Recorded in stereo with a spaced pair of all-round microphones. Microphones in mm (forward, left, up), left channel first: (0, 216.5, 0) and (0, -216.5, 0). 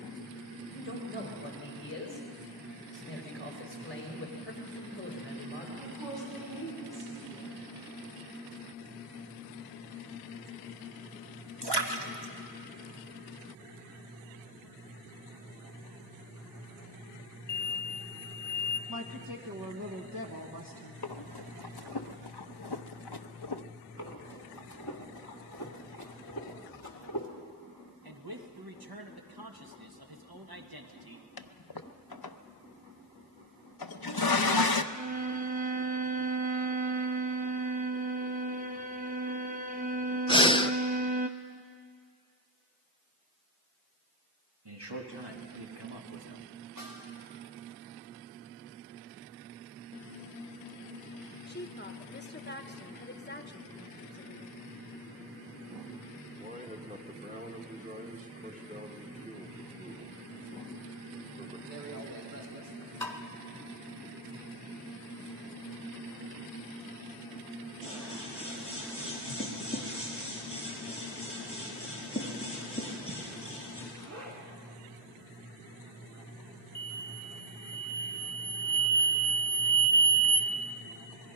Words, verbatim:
You don't know what he is. Smerdyakov explained with perfect composure and remarked, of course it is. My particular little devil must have. And with the return of the consciousness of his own identity, in a short time, he'd come up with him. She thought that Mister Baxter had exaggerated. Why have not the brown of the drivers pushed down the fuel to fuel? Very all that restless.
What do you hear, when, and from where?
0.7 s a man speaking: 30° left (ahead or behind), 4.5 m
5.8 s a woman speaking: 10° right (ahead or behind), 9.5 m
11.6 s a splash: 80° right, 1.4 m
17.5 s an explosion: 80° left, 1.2 m
18.9 s a woman speaking: 50° right (ahead or behind), 1.4 m
21.0 s breathing: 70° left (ahead or behind), 0.7 m
24.0 s breathing: 45° left (ahead or behind), 2 m
28.1 s a man speaking: 60° right (ahead or behind), 1.7 m
31.4 s a toilet flushing: 60° left (ahead or behind), 0.7 m
34.9 s a violin: 20° right (ahead or behind), 0.6 m
40.3 s breathing: 15° left (ahead or behind), 0.5 m
44.6 s a man speaking: 80° right, 1.9 m
46.8 s a snare drum: 50° right (ahead or behind), 4 m
51.5 s a woman speaking: 25° left (ahead or behind), 0.9 m
56.4 s a man speaking: 20° right (ahead or behind), 1.6 m
61.7 s a man speaking: 50° right (ahead or behind), 1.6 m
63.0 s tapping: 5° left (ahead or behind), 1.5 m
67.8 s scissors: 15° left (ahead or behind), 4.5 m
74.0 s a zipper: 40° right (ahead or behind), 3 m
76.8 s an explosion: 30° right (ahead or behind), 1.5 m